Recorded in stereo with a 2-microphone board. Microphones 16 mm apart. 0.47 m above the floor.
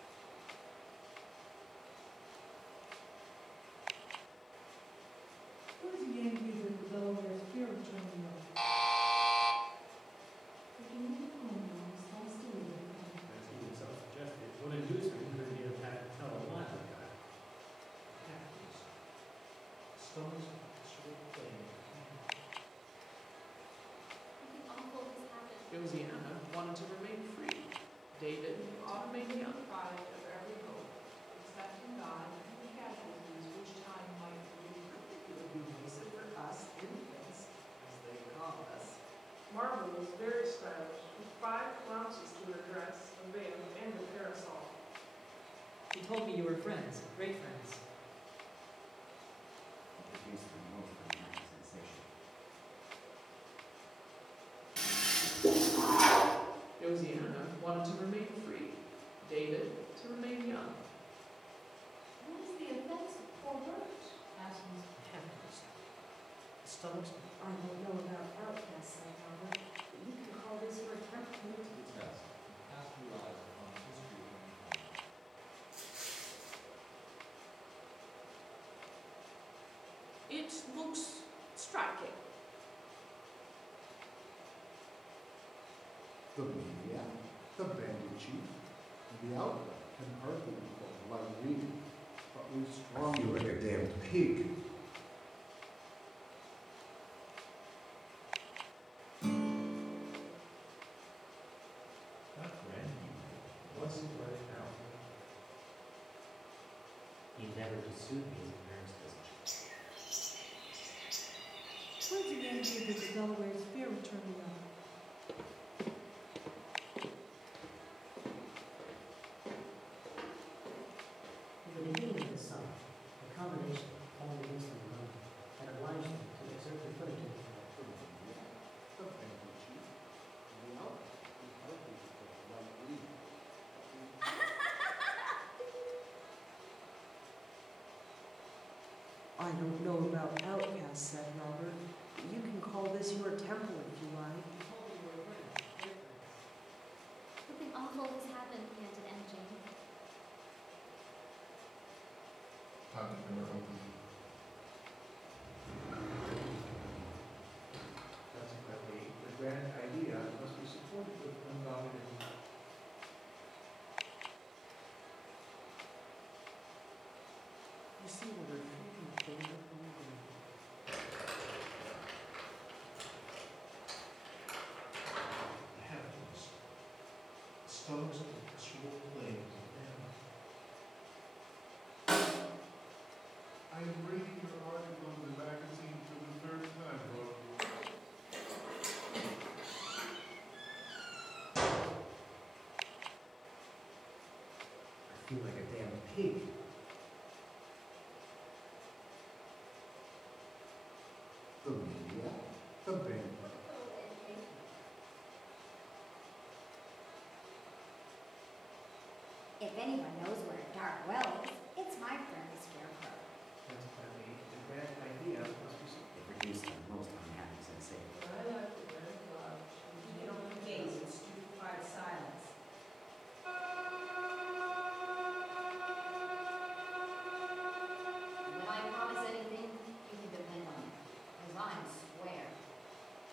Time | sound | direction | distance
5.8 | a woman speaking | 15° left (ahead or behind) | 2.5 m
8.6 | a buzzer | 40° left (ahead or behind) | 0.6 m
10.8 | a woman speaking | 75° right (ahead or behind) | 3 m
13.3 | a man speaking | 15° left (ahead or behind) | 1.1 m
18.1 | a man speaking | 30° left (ahead or behind) | 1.1 m
24.4 | a woman speaking | 20° left (ahead or behind) | 0.9 m
25.7 | a woman speaking | 15° left (ahead or behind) | 0.8 m
28.5 | a woman speaking | 5° right (ahead or behind) | 2 m
34.8 | a woman speaking | 10° right (ahead or behind) | 1.3 m
39.5 | a woman speaking | 40° right (ahead or behind) | 1.5 m
45.9 | a man speaking | 35° left (ahead or behind) | 0.9 m
50.0 | a man speaking | 50° right (ahead or behind) | 3 m
54.8 | a toilet flushing | 40° left (ahead or behind) | 0.6 m
56.8 | a woman speaking | 20° right (ahead or behind) | 0.9 m
62.2 | a woman speaking | 45° right (ahead or behind) | 3 m
65.0 | a man speaking | 10° right (ahead or behind) | 0.9 m
67.4 | a woman speaking | 25° right (ahead or behind) | 1.0 m
71.4 | a man speaking | 25° right (ahead or behind) | 2.5 m
75.7 | an explosion | 55° right (ahead or behind) | 2.5 m
80.3 | a woman speaking | 10° right (ahead or behind) | 0.7 m
86.4 | a man speaking | 5° right (ahead or behind) | 0.7 m
93.0 | a man speaking | 40° left (ahead or behind) | 1.0 m
99.2 | a guitar | 15° left (ahead or behind) | 0.7 m
102.3 | a man speaking | 60° left (ahead or behind) | 1.8 m
103.7 | a man speaking | 60° right (ahead or behind) | 2.5 m
107.4 | a man speaking | 35° left (ahead or behind) | 1.5 m
109.5 | a bird | 30° right (ahead or behind) | 1.5 m
112.1 | a woman speaking | 20° left (ahead or behind) | 0.7 m
115.3 | footsteps | 30° left (ahead or behind) | 0.6 m
121.7 | a man speaking | 70° right (ahead or behind) | 2.5 m
127.8 | a man speaking | 25° left (ahead or behind) | 1.1 m
134.2 | laughter | 30° left (ahead or behind) | 0.7 m
135.6 | a cowbell | 15° left (ahead or behind) | 1.1 m
139.4 | a woman speaking | 20° right (ahead or behind) | 0.7 m
144.5 | a man speaking | 55° left (ahead or behind) | 2.0 m
147.5 | a woman speaking | 15° left (ahead or behind) | 0.7 m
152.8 | a sliding door | 50° right (ahead or behind) | 0.9 m
158.3 | a man speaking | 25° left (ahead or behind) | 1.5 m
162.2 | a pop | 65° right (ahead or behind) | 2.5 m
168.0 | a woman speaking | 25° right (ahead or behind) | 0.7 m
170.9 | crumpling | 10° right (ahead or behind) | 3 m
175.7 | a man speaking | 20° right (ahead or behind) | 3 m
182.1 | a snare drum | 30° left (ahead or behind) | 1.0 m
183.7 | a man speaking | 45° left (ahead or behind) | 1.1 m
187.6 | a squeak | 50° right (ahead or behind) | 2.5 m
191.6 | a gunshot | 20° left (ahead or behind) | 3 m
195.1 | a man speaking | 45° right (ahead or behind) | 1.2 m
201.6 | a man speaking | 35° left (ahead or behind) | 1.1 m
203.4 | a woman speaking | 65° left (ahead or behind) | 2.5 m
209.6 | a woman speaking | 5° right (ahead or behind) | 0.7 m
213.7 | a man speaking | 15° left (ahead or behind) | 2.5 m
216.2 | a man speaking | 10° left (ahead or behind) | 0.9 m
218.1 | a woman speaking | 10° right (ahead or behind) | 2 m
220.0 | a woman speaking | 20° right (ahead or behind) | 2 m
223.4 | a violin | 65° right (ahead or behind) | 0.6 m
228.5 | a woman speaking | 65° left (ahead or behind) | 1.7 m